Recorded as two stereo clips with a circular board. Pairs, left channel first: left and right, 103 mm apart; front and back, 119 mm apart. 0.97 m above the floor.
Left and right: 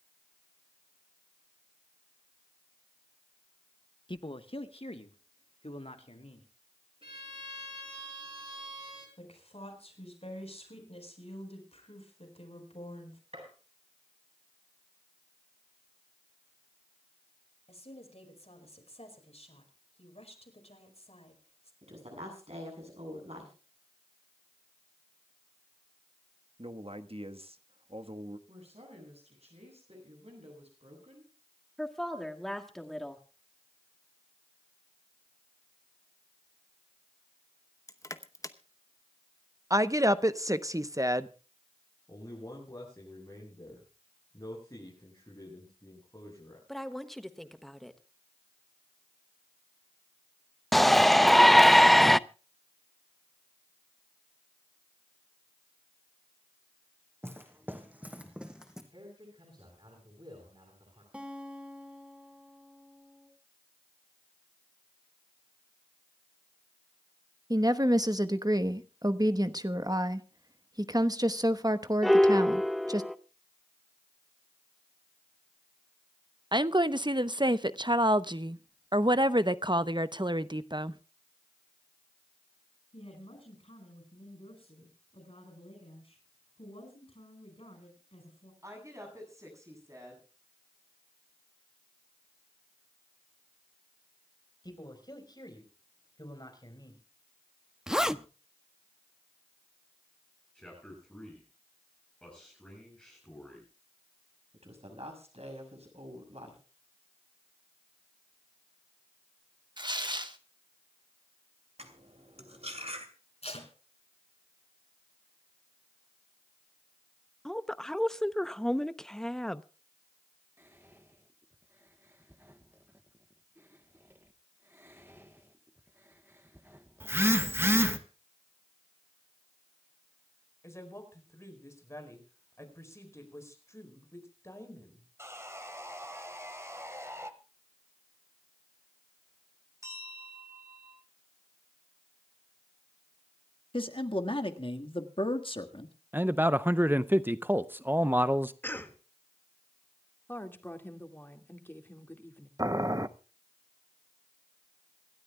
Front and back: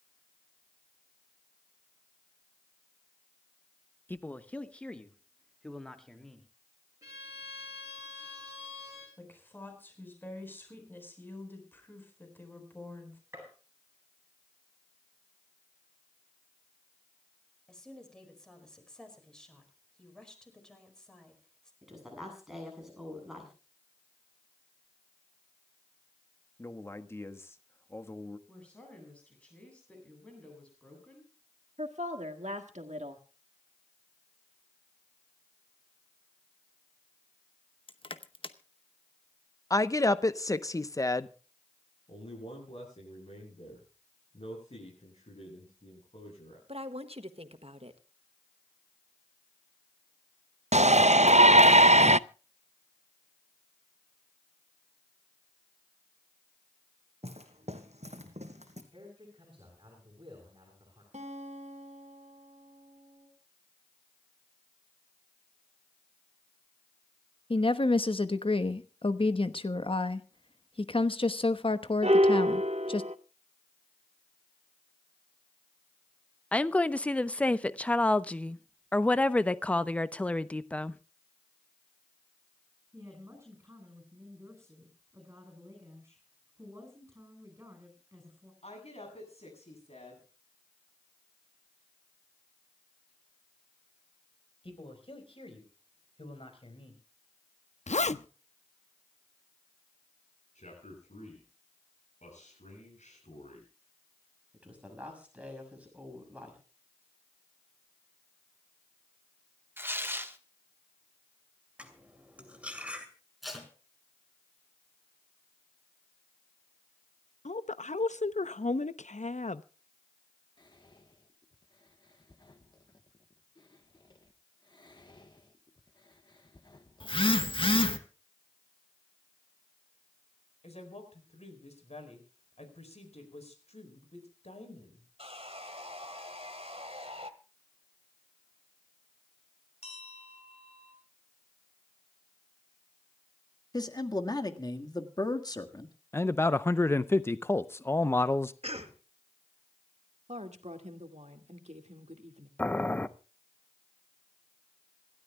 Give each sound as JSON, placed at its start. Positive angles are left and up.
{"t": 4.1, "sound": "a man speaking", "azimuth_deg": 70, "distance_m": 0.9}
{"t": 7.0, "sound": "a violin", "azimuth_deg": -120, "distance_m": 8.0}
{"t": 9.2, "sound": "a woman speaking", "azimuth_deg": 75, "distance_m": 4.5}
{"t": 13.3, "sound": "a gunshot", "azimuth_deg": -110, "distance_m": 8.5}
{"t": 17.7, "sound": "a woman speaking", "azimuth_deg": 85, "distance_m": 5.0}
{"t": 21.8, "sound": "a woman speaking", "azimuth_deg": -95, "distance_m": 8.5}
{"t": 26.6, "sound": "a man speaking", "azimuth_deg": -70, "distance_m": 1.3}
{"t": 28.5, "sound": "a woman speaking", "azimuth_deg": -80, "distance_m": 9.0}
{"t": 31.8, "sound": "a woman speaking", "azimuth_deg": 175, "distance_m": 1.7}
{"t": 37.9, "sound": "crushing", "azimuth_deg": 35, "distance_m": 1.0}
{"t": 39.7, "sound": "a woman speaking", "azimuth_deg": -50, "distance_m": 0.8}
{"t": 42.1, "sound": "a man speaking", "azimuth_deg": 30, "distance_m": 8.5}
{"t": 46.7, "sound": "a woman speaking", "azimuth_deg": 175, "distance_m": 1.4}
{"t": 50.7, "sound": "a shout", "azimuth_deg": 180, "distance_m": 0.5}
{"t": 57.2, "sound": "footsteps", "azimuth_deg": -155, "distance_m": 3.0}
{"t": 58.9, "sound": "a man speaking", "azimuth_deg": -130, "distance_m": 7.0}
{"t": 61.1, "sound": "a guitar", "azimuth_deg": -170, "distance_m": 3.0}
{"t": 67.5, "sound": "a woman speaking", "azimuth_deg": -40, "distance_m": 1.1}
{"t": 72.0, "sound": "a piano", "azimuth_deg": 180, "distance_m": 0.7}
{"t": 76.5, "sound": "a woman speaking", "azimuth_deg": -75, "distance_m": 0.7}
{"t": 82.9, "sound": "a woman speaking", "azimuth_deg": 110, "distance_m": 5.5}
{"t": 88.6, "sound": "a woman speaking", "azimuth_deg": -30, "distance_m": 7.5}
{"t": 94.6, "sound": "a man speaking", "azimuth_deg": 40, "distance_m": 4.5}
{"t": 97.9, "sound": "a zipper", "azimuth_deg": -5, "distance_m": 0.6}
{"t": 100.5, "sound": "a man speaking", "azimuth_deg": 10, "distance_m": 8.0}
{"t": 104.5, "sound": "a woman speaking", "azimuth_deg": -100, "distance_m": 6.5}
{"t": 109.8, "sound": "tearing paper", "azimuth_deg": -115, "distance_m": 1.1}
{"t": 111.8, "sound": "cutlery clinking", "azimuth_deg": -100, "distance_m": 2.5}
{"t": 113.4, "sound": "tape being pulled", "azimuth_deg": 90, "distance_m": 4.0}
{"t": 117.5, "sound": "a woman speaking", "azimuth_deg": 5, "distance_m": 0.7}
{"t": 120.6, "sound": "whispering", "azimuth_deg": -35, "distance_m": 1.0}
{"t": 127.0, "sound": "a phone buzzing", "azimuth_deg": -30, "distance_m": 1.4}
{"t": 130.6, "sound": "a woman speaking", "azimuth_deg": 25, "distance_m": 4.5}
{"t": 135.2, "sound": "sawing", "azimuth_deg": -150, "distance_m": 1.4}
{"t": 139.8, "sound": "a bell", "azimuth_deg": -30, "distance_m": 8.0}
{"t": 143.7, "sound": "a man speaking", "azimuth_deg": 55, "distance_m": 1.6}
{"t": 146.1, "sound": "a man speaking", "azimuth_deg": -45, "distance_m": 0.5}
{"t": 148.6, "sound": "a cough", "azimuth_deg": 155, "distance_m": 1.6}
{"t": 150.3, "sound": "a woman speaking", "azimuth_deg": 160, "distance_m": 2.0}
{"t": 152.6, "sound": "boiling", "azimuth_deg": -70, "distance_m": 0.7}